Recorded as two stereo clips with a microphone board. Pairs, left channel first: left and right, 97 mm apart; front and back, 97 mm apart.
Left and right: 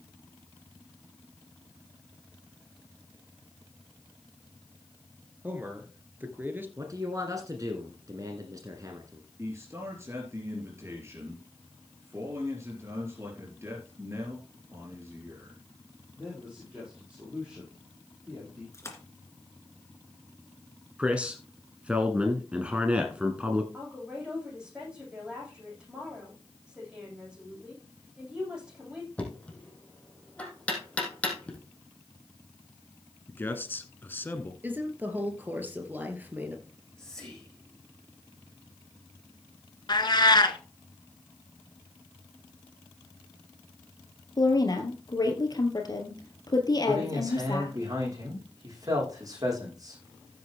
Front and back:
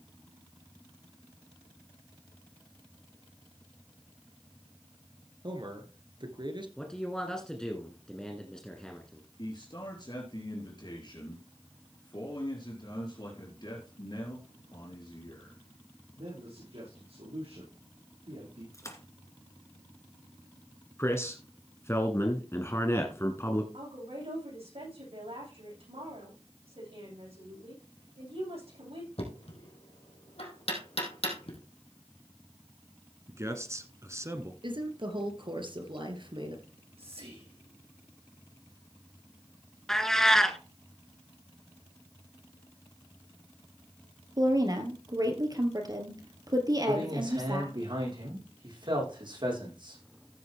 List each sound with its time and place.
5.4 s a man speaking: 155° right, 2 m
6.8 s a man speaking: 80° right, 1.4 m
9.4 s a man speaking: 30° right, 3 m
16.1 s a man speaking: 170° right, 6 m
18.7 s a splash: 40° left, 2.5 m
21.0 s a man speaking: 25° right, 1.2 m
23.7 s a woman speaking: 170° right, 9.5 m
29.2 s knocking: 15° left, 3.5 m
33.3 s a man speaking: 145° left, 1.4 m
34.6 s a woman speaking: 160° right, 2.5 m
36.6 s whispering: 175° left, 8.5 m
39.9 s a cat meowing: 85° left, 1.0 m
44.4 s a woman speaking: 135° left, 2.5 m
46.9 s a man speaking: 145° right, 7 m